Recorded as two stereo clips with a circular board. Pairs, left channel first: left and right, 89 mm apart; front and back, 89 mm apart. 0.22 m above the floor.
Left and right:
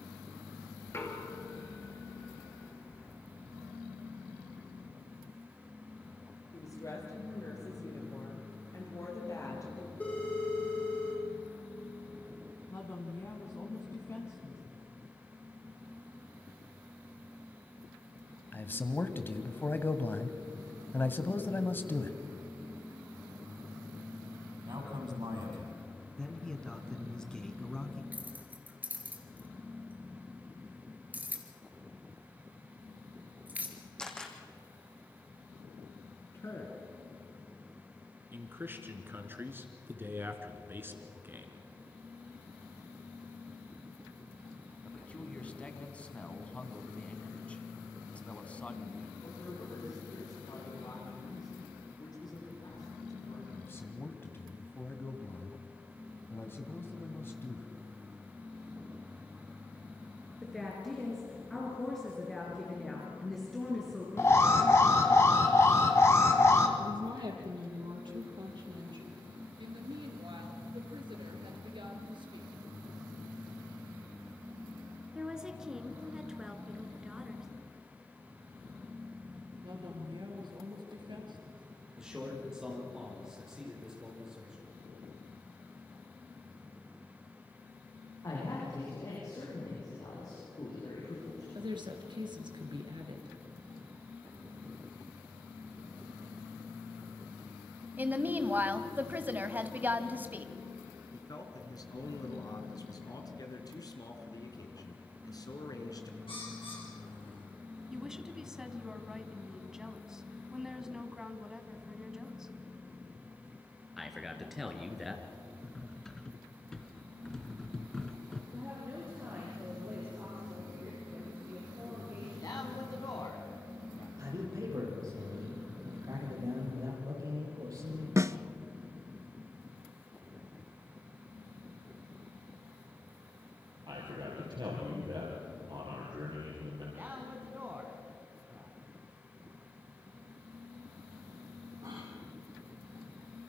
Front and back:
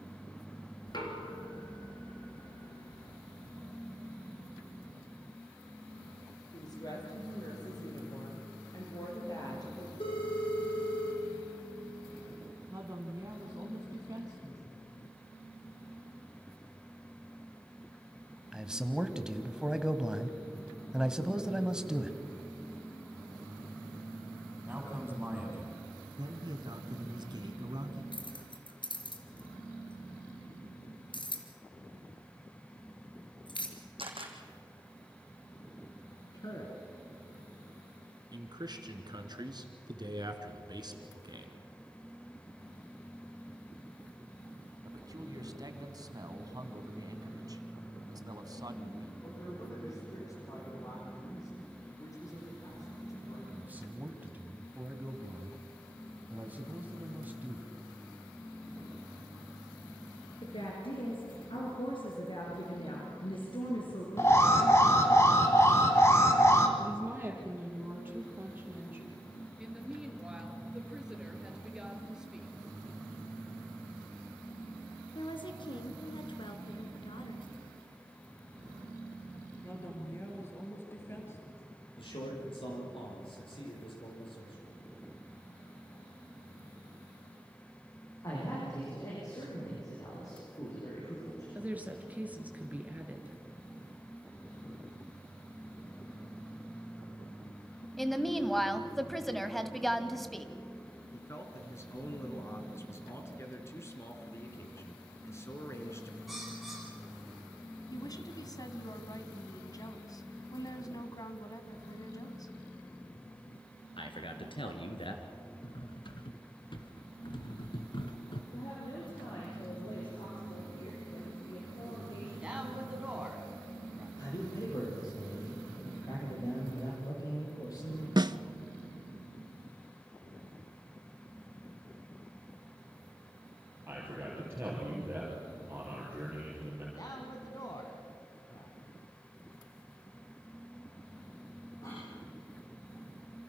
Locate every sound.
0.9 s knocking: 30° left, 3 m
6.5 s a woman speaking: 40° left, 5.5 m
10.0 s a phone ringing: 15° left, 6.5 m
12.7 s a woman speaking: 140° left, 2.0 m
18.5 s a man speaking: 110° left, 1.4 m
24.7 s a man speaking: 115° right, 7.5 m
26.2 s a man speaking: 170° left, 2 m
28.1 s keys jangling: 20° right, 3 m
34.0 s a camera shutter: 170° left, 3.5 m
36.3 s a man speaking: 35° left, 2.5 m
38.3 s a man speaking: 150° right, 2.5 m
44.9 s a man speaking: 160° left, 1.9 m
49.2 s a man speaking: 50° left, 9.5 m
53.5 s a man speaking: 125° left, 1.3 m
60.4 s a woman speaking: straight ahead, 4.5 m
64.2 s an alarm: 45° left, 2.5 m
66.8 s a woman speaking: 115° right, 6 m
69.6 s a woman speaking: 100° right, 3.5 m
75.2 s a woman speaking: 10° right, 2.5 m
79.6 s a woman speaking: 65° right, 3.5 m
82.0 s a man speaking: 10° right, 8.5 m
88.2 s a man speaking: 45° left, 10 m
91.5 s a woman speaking: 110° right, 3 m
98.0 s a woman speaking: 85° right, 1.3 m
101.1 s a man speaking: 55° left, 2.5 m
106.3 s a bird: 90° left, 5.5 m
107.9 s a woman speaking: 10° right, 1.6 m
114.0 s a man speaking: 5° right, 3 m
115.6 s cutlery clinking: 5° left, 1.7 m
118.5 s a woman speaking: 25° right, 5.5 m
122.4 s a man speaking: 110° left, 2 m
124.2 s a man speaking: 45° right, 8 m
128.2 s a snare drum: 145° right, 0.6 m
133.9 s a man speaking: 115° right, 5 m
136.9 s a man speaking: 30° right, 1.9 m
141.8 s a cough: 50° right, 10 m